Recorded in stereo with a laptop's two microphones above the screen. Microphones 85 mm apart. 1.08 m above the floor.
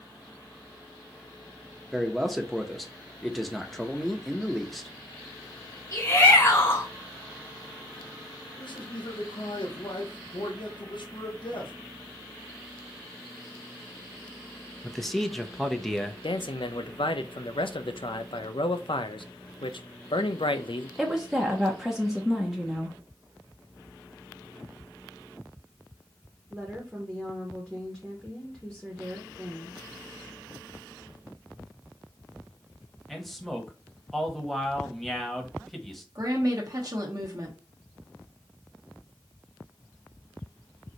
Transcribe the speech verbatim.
Very well, said Porthos. It does not trouble me in the least. Yeah! This is neither the cry of life nor yet the whisper of death. With the siege of Potidaea, dancing men were divided from the rest of the tribe by a row of fires, which, burning brightly... It was that about presence of mind, you know. Letter from the Honorable Jane Champion to Sir Derek Dane. And Smoke, all the while, meowed, piteous. Graham made a petulant movement.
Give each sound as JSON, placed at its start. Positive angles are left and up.
{"t": 1.9, "sound": "a man speaking", "side_deg": 0, "distance_m": 1.1}
{"t": 5.9, "sound": "a shout", "side_deg": 35, "distance_m": 3.0}
{"t": 8.6, "sound": "a man speaking", "side_deg": 65, "distance_m": 1.2}
{"t": 14.8, "sound": "a man speaking", "side_deg": 0, "distance_m": 0.7}
{"t": 16.2, "sound": "a man speaking", "side_deg": 80, "distance_m": 0.6}
{"t": 21.0, "sound": "a woman speaking", "side_deg": -5, "distance_m": 1.1}
{"t": 26.5, "sound": "a woman speaking", "side_deg": -5, "distance_m": 0.8}
{"t": 33.1, "sound": "a man speaking", "side_deg": 0, "distance_m": 1.5}
{"t": 36.1, "sound": "a woman speaking", "side_deg": -45, "distance_m": 1.1}